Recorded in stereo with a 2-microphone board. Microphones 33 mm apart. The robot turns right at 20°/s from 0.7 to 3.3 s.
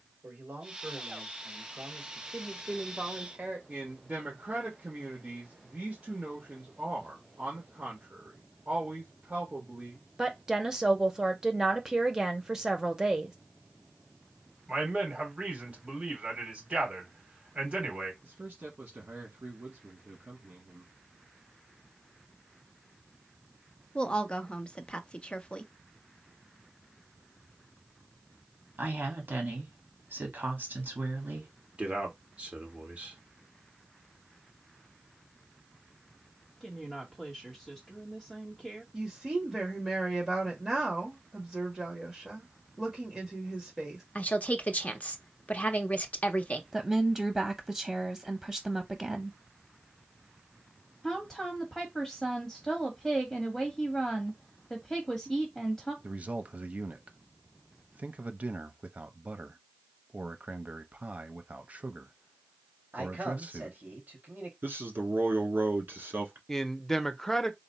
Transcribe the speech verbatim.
for he longed for her love, and he promised he couldn't feel involuntary. In democratic communities, these two notions are, on the contrary, always palpably... But Dennis Oglethorpe did not appear again for several days. My men have reason to believe that it is gathered, and anyway... His first step was to hire three woodsmen to accompany him. We'll all go home, said Patsy cheerfully. I haven't any, said Constance wearily. Get out, said a voice. Can you not place your sister in the same care? You seem very merry about it now, observed Alyosha, looking into his face. I shall take the chance, but having risked everything. The men drew back the chairs and pushed them up again. Tom Tom the piper's son stole a pig, and away he run. The pig was eat and Tom... The result was a unit. Think of a dinner without butter, or a cranberry pie without sugar. I come, said he, to communicate. This is the royal road to self... In democratic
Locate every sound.
0.2 s a man speaking: 100° right, 2.5 m; by 2.2 s 70° right, 2.5 m
2.3 s a woman speaking: 60° right (ahead or behind), 1.5 m; by 3.6 s 45° right (ahead or behind), 1.5 m
3.7 s a man speaking: 40° right (ahead or behind), 1.6 m
10.2 s a woman speaking: 15° right (ahead or behind), 0.7 m
14.7 s a man speaking: 35° right (ahead or behind), 2.5 m
18.2 s a man speaking: 70° right (ahead or behind), 1.4 m
23.9 s a woman speaking: 30° left (ahead or behind), 0.6 m
28.8 s a woman speaking: 65° right (ahead or behind), 1.7 m
31.8 s a man speaking: 40° right (ahead or behind), 1.5 m
36.6 s a woman speaking: 5° right (ahead or behind), 1.0 m
38.9 s a woman speaking: 20° right (ahead or behind), 1.4 m
44.1 s a woman speaking: 45° left (ahead or behind), 0.6 m
46.7 s a woman speaking: 5° right (ahead or behind), 0.6 m
51.0 s a woman speaking: 5° left (ahead or behind), 1.3 m
56.0 s a man speaking: 45° right (ahead or behind), 0.6 m
62.9 s a man speaking: 50° right (ahead or behind), 2 m
64.6 s a man speaking: 75° right (ahead or behind), 1.5 m
66.5 s a man speaking: 10° left (ahead or behind), 0.5 m